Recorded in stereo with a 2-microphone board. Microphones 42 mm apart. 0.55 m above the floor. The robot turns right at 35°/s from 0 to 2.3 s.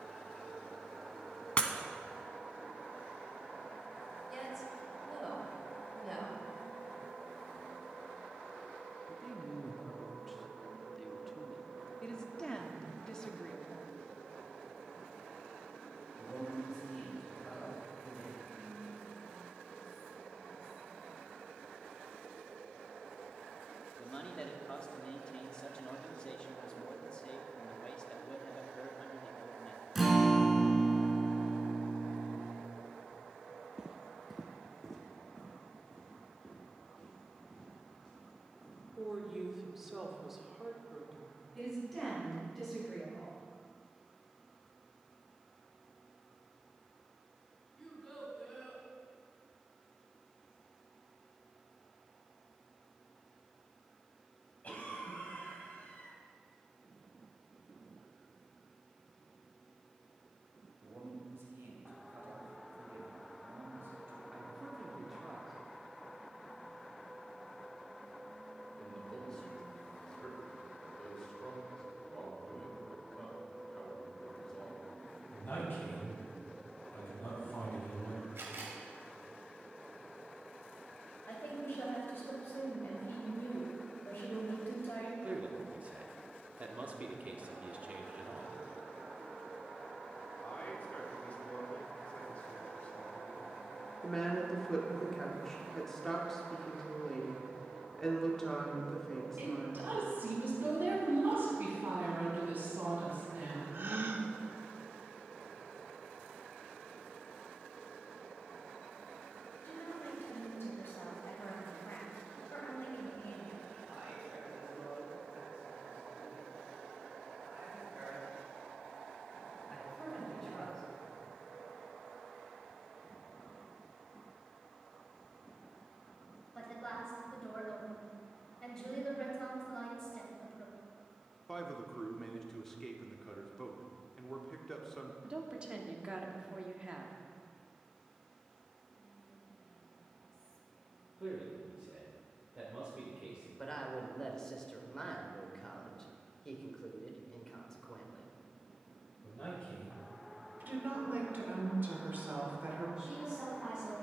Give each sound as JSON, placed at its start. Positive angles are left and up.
{"t": 1.6, "sound": "breaking glass", "side_deg": 30, "distance_m": 0.7}
{"t": 4.3, "sound": "a woman speaking", "side_deg": 0, "distance_m": 2.5}
{"t": 9.1, "sound": "a man speaking", "side_deg": 0, "distance_m": 0.7}
{"t": 12.0, "sound": "a woman speaking", "side_deg": 20, "distance_m": 0.8}
{"t": 16.2, "sound": "a man speaking", "side_deg": 5, "distance_m": 2.0}
{"t": 18.4, "sound": "whispering", "side_deg": -50, "distance_m": 3.0}
{"t": 24.0, "sound": "a man speaking", "side_deg": 25, "distance_m": 0.8}
{"t": 29.9, "sound": "a guitar", "side_deg": 0, "distance_m": 1.4}
{"t": 33.8, "sound": "footsteps", "side_deg": -20, "distance_m": 0.6}
{"t": 39.0, "sound": "a woman speaking", "side_deg": -5, "distance_m": 1.2}
{"t": 41.5, "sound": "a woman speaking", "side_deg": 0, "distance_m": 4.0}
{"t": 47.8, "sound": "a child speaking", "side_deg": 10, "distance_m": 3.5}
{"t": 54.6, "sound": "a cough", "side_deg": 40, "distance_m": 3.0}
{"t": 60.8, "sound": "a man speaking", "side_deg": -75, "distance_m": 2.0}
{"t": 64.3, "sound": "a man speaking", "side_deg": 0, "distance_m": 1.0}
{"t": 68.8, "sound": "a man speaking", "side_deg": 15, "distance_m": 2.5}
{"t": 75.3, "sound": "a man speaking", "side_deg": 50, "distance_m": 4.0}
{"t": 78.3, "sound": "a camera shutter", "side_deg": -65, "distance_m": 1.7}
{"t": 81.3, "sound": "a woman speaking", "side_deg": 70, "distance_m": 3.5}
{"t": 85.2, "sound": "a man speaking", "side_deg": -35, "distance_m": 0.9}
{"t": 90.4, "sound": "a man speaking", "side_deg": 40, "distance_m": 1.4}
{"t": 94.0, "sound": "a woman speaking", "side_deg": 10, "distance_m": 1.0}
{"t": 99.4, "sound": "a woman speaking", "side_deg": -55, "distance_m": 4.0}
{"t": 103.7, "sound": "a gasp", "side_deg": -55, "distance_m": 0.7}
{"t": 109.6, "sound": "a woman speaking", "side_deg": 70, "distance_m": 3.0}
{"t": 113.9, "sound": "a man speaking", "side_deg": -40, "distance_m": 4.0}
{"t": 119.7, "sound": "a man speaking", "side_deg": 10, "distance_m": 3.5}
{"t": 126.5, "sound": "a woman speaking", "side_deg": 15, "distance_m": 2.5}
{"t": 131.5, "sound": "a man speaking", "side_deg": 10, "distance_m": 0.9}
{"t": 135.2, "sound": "a woman speaking", "side_deg": -25, "distance_m": 1.0}
{"t": 138.8, "sound": "whispering", "side_deg": 20, "distance_m": 2.5}
{"t": 141.2, "sound": "a man speaking", "side_deg": -25, "distance_m": 1.6}
{"t": 143.6, "sound": "a woman speaking", "side_deg": 15, "distance_m": 1.4}
{"t": 149.2, "sound": "a man speaking", "side_deg": 35, "distance_m": 1.8}
{"t": 150.6, "sound": "a woman speaking", "side_deg": -55, "distance_m": 1.9}
{"t": 153.0, "sound": "a woman speaking", "side_deg": -25, "distance_m": 3.5}